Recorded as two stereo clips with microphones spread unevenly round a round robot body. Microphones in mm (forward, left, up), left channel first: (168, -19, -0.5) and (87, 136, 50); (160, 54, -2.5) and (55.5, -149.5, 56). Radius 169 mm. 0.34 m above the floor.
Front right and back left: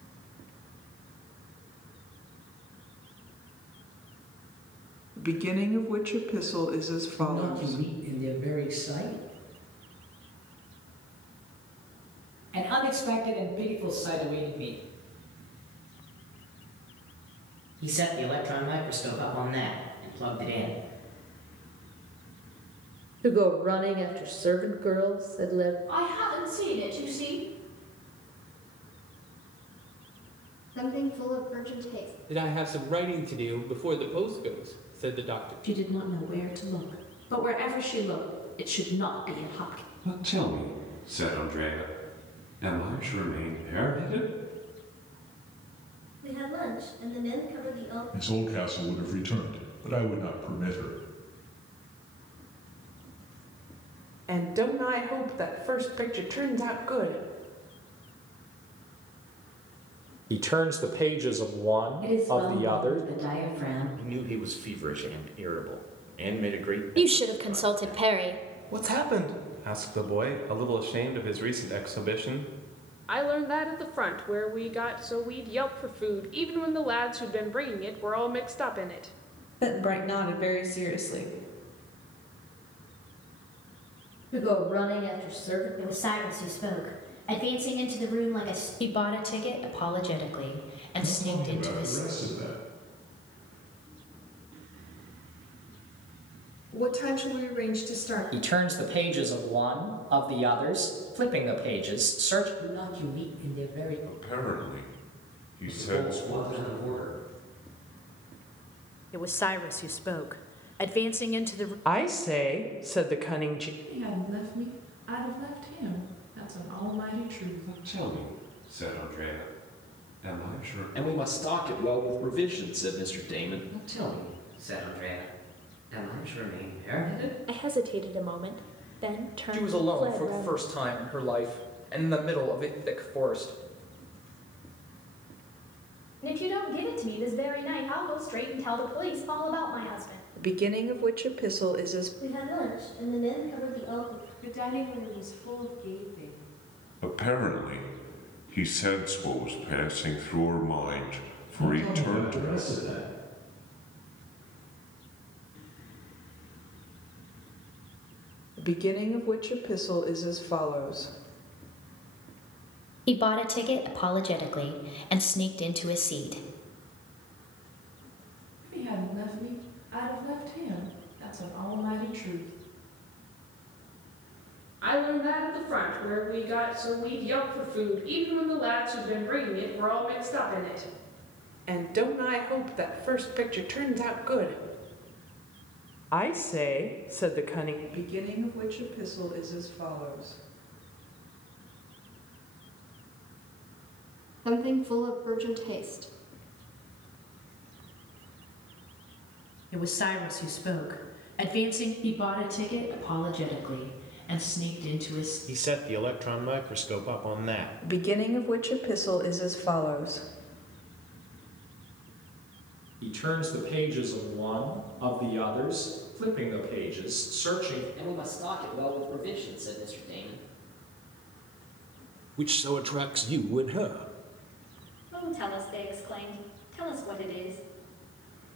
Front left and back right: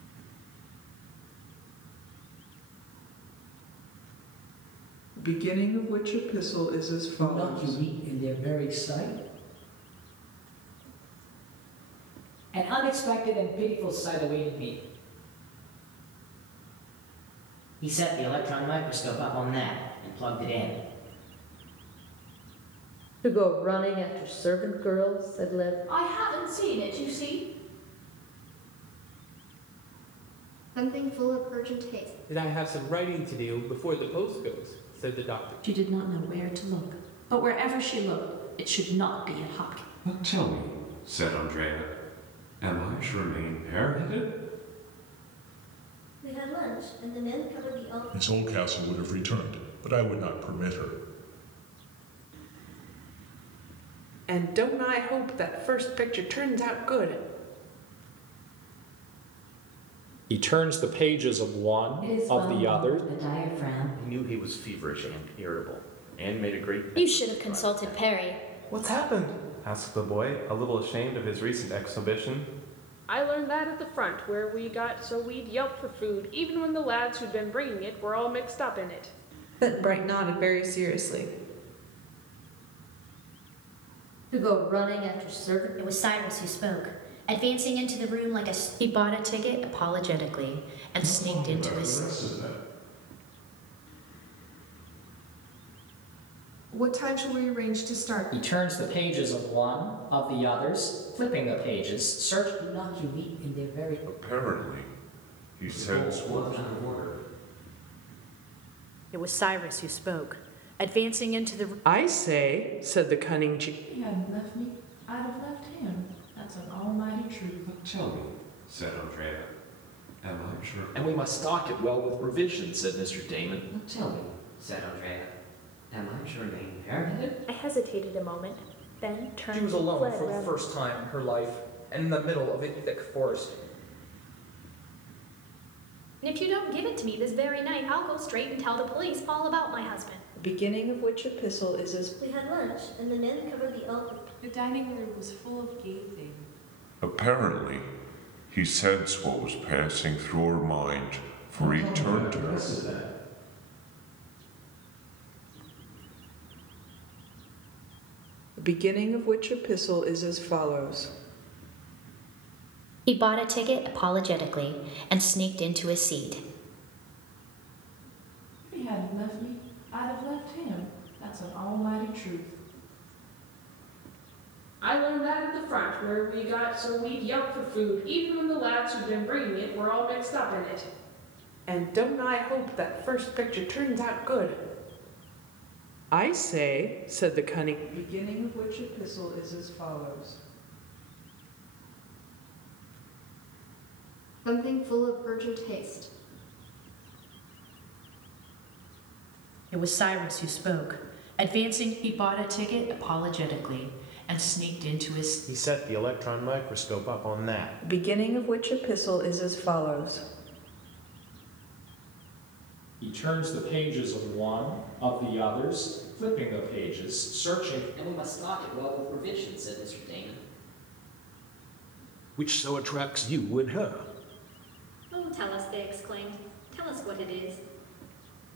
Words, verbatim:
Beginning of which epistle is as follows. Not to meet in their very sight. An unexpected and pitiful sight awaited me. He set the electron microscope up on that and plugged it in. To go running after servant girls, said Liv. I haven't seen it, you see. Something full of urgent haste. Then I have some writing to do before the post goes, said the doctor. She did not know where to look, but wherever she looked, it should not be at Hopkins. But tell me, said Andrea, am I to remain bareheaded? They had lunch, and the men covered the oak. Miss Oldcastle would have returned, but I would not permit her. And don't I hope that first picture turns out good? He turns the pages of one, of the other. The diaphragm. He knew he was feverish and irritable, and made a great... You should have consulted Perry. What's happened? Asked the boy, a little ashamed of his recent exhibition. I learned that at the front, where we got so we'd yelp for food, even when the lads who'd been bringing it were all mixed up in it. But Bright nodded very seriously. To go running after servant. It was Cyrus who spoke, advancing into the room like a... He bought a ticket apologetically and sneaked into his... What time shall we arrange to start? He turns the pages of one, of the others, flipping the pages, search... Do not you meet in their very... Apparently, he sends word and order. It was Cyrus who spoke, advancing into the... I say, said the cunning G... He hadn't left me, I'd have left him. That's an almighty truth. But tell me, said Andrea, am I sure? And we must stock it well with revisions, said Mister Damon. But tell me, said Andrea, am I sure remain bareheaded? I hesitated a moment, then turned... She was alone for the first time in her life, and in the middle of a thick forest. And if you don't give it to me this very night, I'll go straight and tell the police all about my husband. The beginning of which epistle is as... We had lunch, and the men covered the oak. The dining room was full of gay things. Apparently, he sensed what was passing through her mind, for he turned to her. The beginning of which epistle is as follows. He bought a ticket apologetically and sneaked into his seat. If he hadn't left me, I'd have left him. That's an almighty truth. I learned that at the front, where we got so we'd yelp for food, even when the lads who'd been bringing it were all mixed up in it. And don't I hope that first picture turns out good? I say, said the cunning... Beginning of which epistle is as follows. Something full of urgent haste. It was Cyrus who spoke. Advancing, he bought a ticket apologetically and sneaked into his... He set the electron microscope up on that. Beginning of which epistle is as follows. He turns the pages of one, of the others, flipping the pages, searching... And we must stock it well with revisions, said Mister Damon. Which so attracts you and her? Oh, tell us, they exclaimed. Tell us what it is.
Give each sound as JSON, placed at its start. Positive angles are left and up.
{"t": 5.2, "sound": "a woman speaking", "azimuth_deg": 35, "distance_m": 3.0}
{"t": 7.2, "sound": "a man speaking", "azimuth_deg": 110, "distance_m": 6.0}
{"t": 12.5, "sound": "a man speaking", "azimuth_deg": 150, "distance_m": 3.5}
{"t": 17.8, "sound": "a man speaking", "azimuth_deg": 125, "distance_m": 5.5}
{"t": 23.2, "sound": "a woman speaking", "azimuth_deg": 115, "distance_m": 1.0}
{"t": 25.9, "sound": "a woman speaking", "azimuth_deg": 125, "distance_m": 8.0}
{"t": 30.8, "sound": "a woman speaking", "azimuth_deg": -105, "distance_m": 4.0}
{"t": 32.3, "sound": "a man speaking", "azimuth_deg": 70, "distance_m": 1.1}
{"t": 35.6, "sound": "a woman speaking", "azimuth_deg": -80, "distance_m": 3.5}
{"t": 40.0, "sound": "a man speaking", "azimuth_deg": 180, "distance_m": 3.5}
{"t": 46.2, "sound": "a woman speaking", "azimuth_deg": 140, "distance_m": 4.5}
{"t": 48.1, "sound": "a man speaking", "azimuth_deg": -140, "distance_m": 1.7}
{"t": 54.3, "sound": "a woman speaking", "azimuth_deg": -155, "distance_m": 1.2}
{"t": 60.3, "sound": "a man speaking", "azimuth_deg": -155, "distance_m": 0.9}
{"t": 62.0, "sound": "a woman speaking", "azimuth_deg": 150, "distance_m": 5.5}
{"t": 64.0, "sound": "a man speaking", "azimuth_deg": 105, "distance_m": 1.5}
{"t": 67.0, "sound": "a woman speaking", "azimuth_deg": 55, "distance_m": 1.1}
{"t": 68.7, "sound": "a man speaking", "azimuth_deg": 150, "distance_m": 1.1}
{"t": 73.1, "sound": "a woman speaking", "azimuth_deg": 5, "distance_m": 0.9}
{"t": 79.6, "sound": "a woman speaking", "azimuth_deg": -70, "distance_m": 2.0}
{"t": 84.3, "sound": "a woman speaking", "azimuth_deg": -125, "distance_m": 4.0}
{"t": 85.8, "sound": "a woman speaking", "azimuth_deg": -135, "distance_m": 2.0}
{"t": 88.8, "sound": "a woman speaking", "azimuth_deg": -80, "distance_m": 1.8}
{"t": 91.0, "sound": "a man speaking", "azimuth_deg": 120, "distance_m": 4.5}
{"t": 96.7, "sound": "a woman speaking", "azimuth_deg": -40, "distance_m": 3.5}
{"t": 98.3, "sound": "a man speaking", "azimuth_deg": 110, "distance_m": 2.0}
{"t": 102.6, "sound": "a man speaking", "azimuth_deg": 150, "distance_m": 2.5}
{"t": 104.1, "sound": "a man speaking", "azimuth_deg": -35, "distance_m": 2.0}
{"t": 105.7, "sound": "a man speaking", "azimuth_deg": 135, "distance_m": 5.5}
{"t": 109.1, "sound": "a woman speaking", "azimuth_deg": -20, "distance_m": 0.9}
{"t": 111.8, "sound": "a woman speaking", "azimuth_deg": -120, "distance_m": 0.9}
{"t": 113.8, "sound": "a woman speaking", "azimuth_deg": 110, "distance_m": 4.5}
{"t": 117.7, "sound": "a man speaking", "azimuth_deg": 175, "distance_m": 3.5}
{"t": 121.0, "sound": "a man speaking", "azimuth_deg": -25, "distance_m": 3.0}
{"t": 123.7, "sound": "a man speaking", "azimuth_deg": 130, "distance_m": 6.0}
{"t": 127.5, "sound": "a woman speaking", "azimuth_deg": 60, "distance_m": 0.8}
{"t": 129.5, "sound": "a man speaking", "azimuth_deg": 10, "distance_m": 1.8}
{"t": 136.2, "sound": "a woman speaking", "azimuth_deg": -120, "distance_m": 1.6}
{"t": 140.4, "sound": "a woman speaking", "azimuth_deg": 90, "distance_m": 1.1}
{"t": 142.2, "sound": "a woman speaking", "azimuth_deg": -115, "distance_m": 1.6}
{"t": 144.4, "sound": "a woman speaking", "azimuth_deg": -95, "distance_m": 3.0}
{"t": 147.0, "sound": "a man speaking", "azimuth_deg": -65, "distance_m": 1.7}
{"t": 151.6, "sound": "a man speaking", "azimuth_deg": 165, "distance_m": 4.5}
{"t": 158.6, "sound": "a woman speaking", "azimuth_deg": -65, "distance_m": 1.1}
{"t": 163.1, "sound": "a woman speaking", "azimuth_deg": -45, "distance_m": 1.4}
{"t": 168.6, "sound": "a woman speaking", "azimuth_deg": 135, "distance_m": 6.0}
{"t": 174.8, "sound": "a woman speaking", "azimuth_deg": 165, "distance_m": 5.0}
{"t": 181.7, "sound": "a woman speaking", "azimuth_deg": 150, "distance_m": 1.3}
{"t": 186.1, "sound": "a woman speaking", "azimuth_deg": -80, "distance_m": 0.9}
{"t": 187.8, "sound": "a woman speaking", "azimuth_deg": 135, "distance_m": 2.5}
{"t": 194.4, "sound": "a woman speaking", "azimuth_deg": 55, "distance_m": 3.0}
{"t": 199.7, "sound": "a woman speaking", "azimuth_deg": -70, "distance_m": 1.9}
{"t": 202.0, "sound": "a woman speaking", "azimuth_deg": -120, "distance_m": 2.5}
{"t": 205.5, "sound": "a man speaking", "azimuth_deg": 150, "distance_m": 0.9}
{"t": 207.8, "sound": "a woman speaking", "azimuth_deg": -5, "distance_m": 2.0}
{"t": 213.0, "sound": "a man speaking", "azimuth_deg": 125, "distance_m": 4.0}
{"t": 218.0, "sound": "a man speaking", "azimuth_deg": 175, "distance_m": 6.5}
{"t": 222.4, "sound": "a man speaking", "azimuth_deg": 75, "distance_m": 0.8}
{"t": 225.1, "sound": "a woman speaking", "azimuth_deg": -90, "distance_m": 5.5}